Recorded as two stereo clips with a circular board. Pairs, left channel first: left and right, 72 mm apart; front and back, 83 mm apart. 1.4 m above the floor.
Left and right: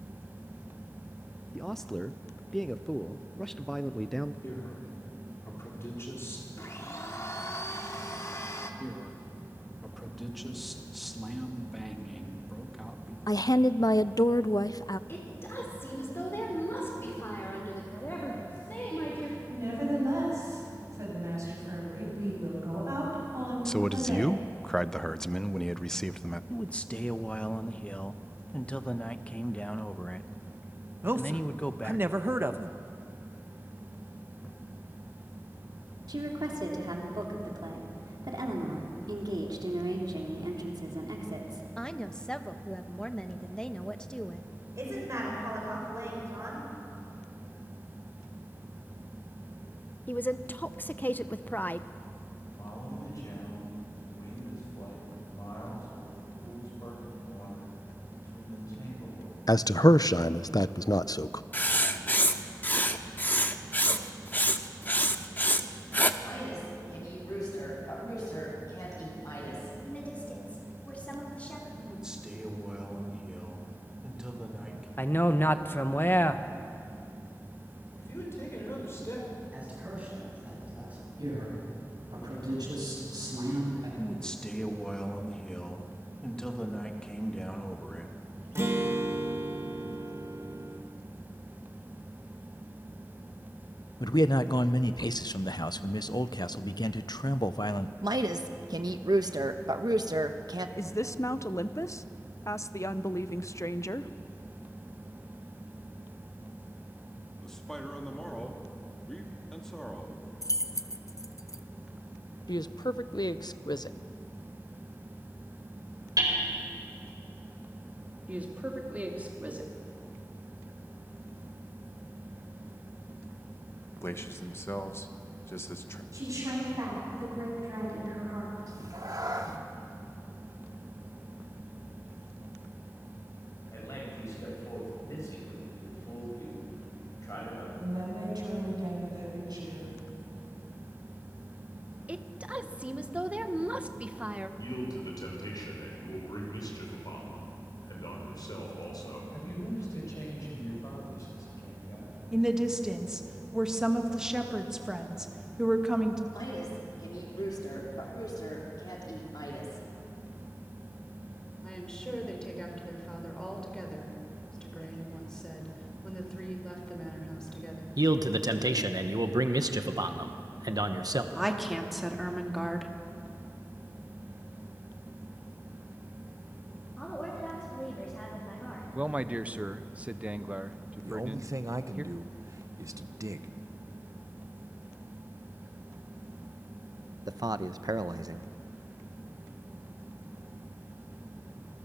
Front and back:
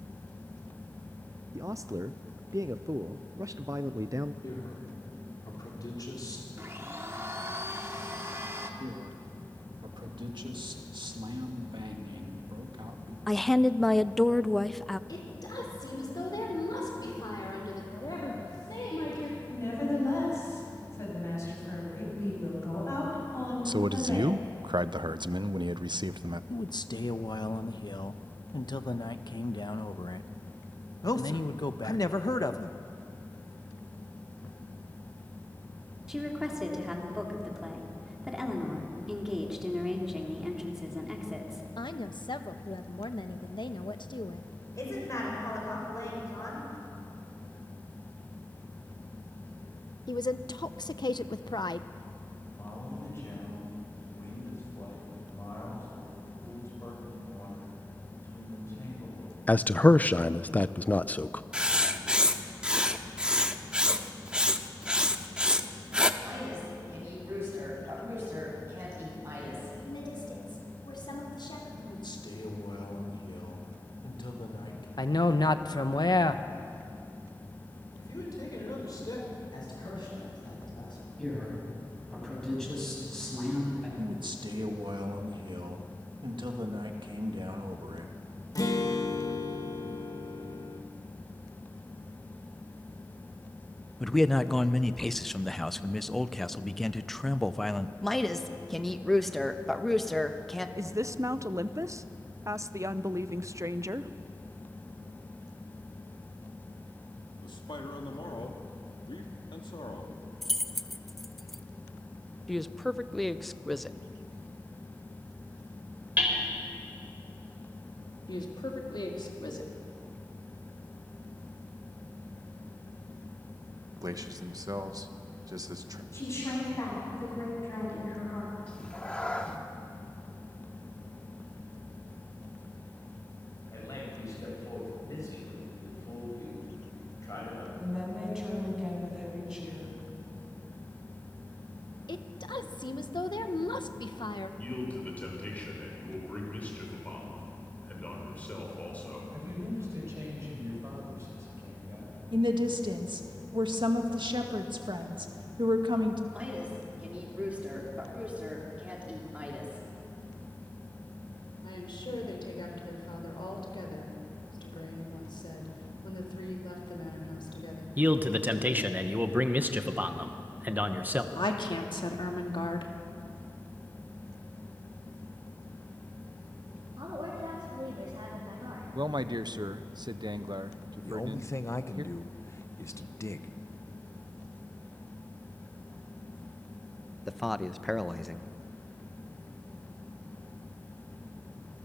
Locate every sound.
1.5 s a man speaking: 170° left, 0.5 m
4.4 s a man speaking: 40° left, 5 m
6.6 s a blender: 130° left, 1.7 m
8.8 s a man speaking: straight behind, 2.5 m
13.3 s a woman speaking: 90° left, 0.6 m
15.1 s a woman speaking: 35° left, 5.5 m
17.9 s a woman speaking: 35° left, 3 m
19.5 s a woman speaking: 50° right, 8.5 m
23.6 s a man speaking: 170° left, 0.5 m
26.5 s a man speaking: 20° left, 0.9 m
31.0 s a man speaking: 35° right, 1.0 m
36.1 s a woman speaking: 95° right, 3.5 m
41.8 s a woman speaking: 10° left, 1.1 m
44.8 s a woman speaking: 45° right, 6.5 m
50.1 s a woman speaking: 25° left, 0.6 m
52.6 s a man speaking: 55° left, 8 m
59.5 s a man speaking: 70° left, 0.5 m
61.5 s writing: 115° left, 1.0 m
66.2 s a woman speaking: 120° left, 8 m
69.8 s a woman speaking: 20° left, 5 m
71.8 s a man speaking: 10° right, 3.5 m
75.0 s a man speaking: 30° left, 1.1 m
78.0 s a man speaking: 40° left, 6 m
79.5 s a man speaking: 20° right, 9 m
81.2 s a man speaking: 85° right, 9.5 m
84.0 s a man speaking: 170° left, 2 m
88.5 s a guitar: 40° right, 1.7 m
94.0 s a man speaking: 85° left, 0.6 m
98.0 s a woman speaking: 85° right, 1.1 m
100.8 s a woman speaking: 130° left, 0.7 m
107.4 s a man speaking: 5° left, 2 m
110.4 s keys jangling: 85° left, 0.8 m
112.5 s a woman speaking: 90° left, 0.7 m
116.2 s hammering: 110° right, 5 m
118.3 s a woman speaking: 25° right, 3 m
124.0 s a man speaking: 140° left, 1.4 m
126.1 s a woman speaking: 55° right, 10 m
128.7 s a cat meowing: 75° right, 1.7 m
133.7 s a man speaking: 45° left, 8 m
137.8 s a woman speaking: 95° right, 9 m
142.1 s a woman speaking: 20° right, 1.3 m
144.6 s a man speaking: 70° left, 5.5 m
149.3 s a man speaking: 125° left, 7 m
152.3 s a woman speaking: 170° right, 2 m
156.3 s a woman speaking: 110° left, 3 m
161.6 s a woman speaking: 10° left, 4 m
168.0 s a man speaking: 110° right, 1.1 m
171.3 s a woman speaking: straight ahead, 2 m
177.0 s a woman speaking: 160° left, 3.5 m
178.9 s a man speaking: 160° right, 0.7 m
181.0 s a man speaking: 50° right, 1.0 m
187.3 s a man speaking: 90° right, 0.7 m